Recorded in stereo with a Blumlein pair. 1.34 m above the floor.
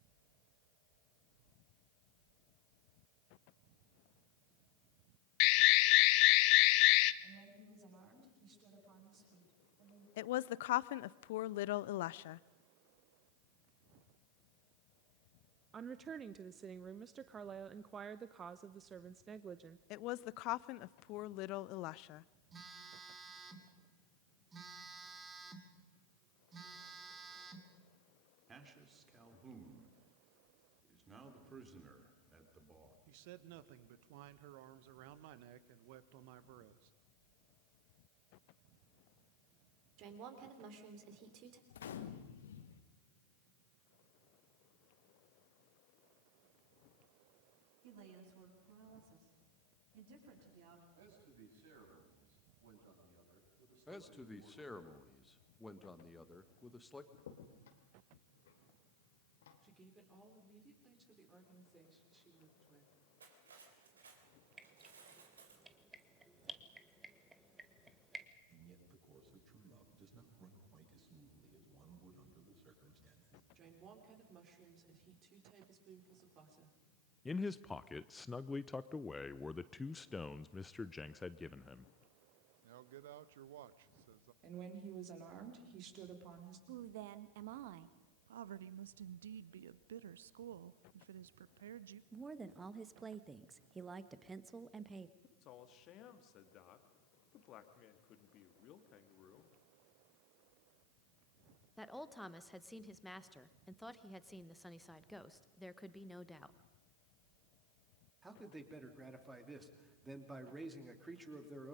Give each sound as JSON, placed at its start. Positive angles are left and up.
{"t": 5.4, "sound": "an alarm", "azimuth_deg": 40, "distance_m": 0.7}
{"t": 7.2, "sound": "a woman speaking", "azimuth_deg": -40, "distance_m": 8.0}
{"t": 10.2, "sound": "a woman speaking", "azimuth_deg": 55, "distance_m": 0.6}
{"t": 15.7, "sound": "a woman speaking", "azimuth_deg": -20, "distance_m": 0.7}
{"t": 19.9, "sound": "a woman speaking", "azimuth_deg": 40, "distance_m": 0.6}
{"t": 22.5, "sound": "a phone buzzing", "azimuth_deg": -20, "distance_m": 2.5}
{"t": 28.5, "sound": "a man speaking", "azimuth_deg": -20, "distance_m": 3.5}
{"t": 33.1, "sound": "a man speaking", "azimuth_deg": -50, "distance_m": 1.5}
{"t": 40.0, "sound": "a woman speaking", "azimuth_deg": -40, "distance_m": 3.5}
{"t": 41.7, "sound": "a gunshot", "azimuth_deg": 60, "distance_m": 1.5}
{"t": 47.8, "sound": "a woman speaking", "azimuth_deg": -55, "distance_m": 7.5}
{"t": 51.0, "sound": "a man speaking", "azimuth_deg": -60, "distance_m": 7.5}
{"t": 53.9, "sound": "a man speaking", "azimuth_deg": 5, "distance_m": 1.8}
{"t": 57.1, "sound": "a crack", "azimuth_deg": 60, "distance_m": 2.5}
{"t": 59.6, "sound": "a woman speaking", "azimuth_deg": -15, "distance_m": 4.0}
{"t": 63.2, "sound": "cutlery clinking", "azimuth_deg": -70, "distance_m": 3.5}
{"t": 64.6, "sound": "dripping", "azimuth_deg": -10, "distance_m": 1.4}
{"t": 68.5, "sound": "a man speaking", "azimuth_deg": -30, "distance_m": 6.5}
{"t": 73.5, "sound": "a woman speaking", "azimuth_deg": -30, "distance_m": 5.0}
{"t": 77.2, "sound": "a man speaking", "azimuth_deg": 10, "distance_m": 0.6}
{"t": 82.6, "sound": "a man speaking", "azimuth_deg": -55, "distance_m": 1.0}
{"t": 84.4, "sound": "a woman speaking", "azimuth_deg": -35, "distance_m": 4.0}
{"t": 86.7, "sound": "a woman speaking", "azimuth_deg": -50, "distance_m": 1.3}
{"t": 88.3, "sound": "a woman speaking", "azimuth_deg": -60, "distance_m": 0.6}
{"t": 92.1, "sound": "a woman speaking", "azimuth_deg": -15, "distance_m": 1.4}
{"t": 95.2, "sound": "a man speaking", "azimuth_deg": 35, "distance_m": 2.0}
{"t": 101.8, "sound": "a woman speaking", "azimuth_deg": 0, "distance_m": 1.4}
{"t": 108.2, "sound": "a man speaking", "azimuth_deg": -10, "distance_m": 3.0}